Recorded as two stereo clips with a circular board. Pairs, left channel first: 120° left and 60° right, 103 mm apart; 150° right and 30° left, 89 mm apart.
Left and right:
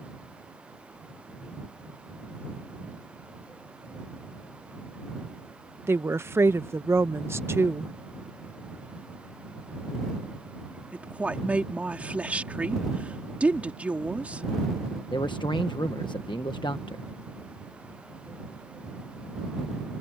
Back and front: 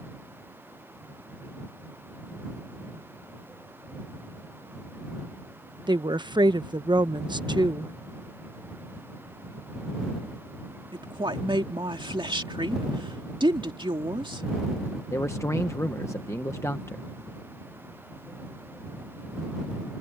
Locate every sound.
5.9 s a woman speaking: 5° left
10.9 s a woman speaking: 15° left
15.1 s a man speaking: 155° left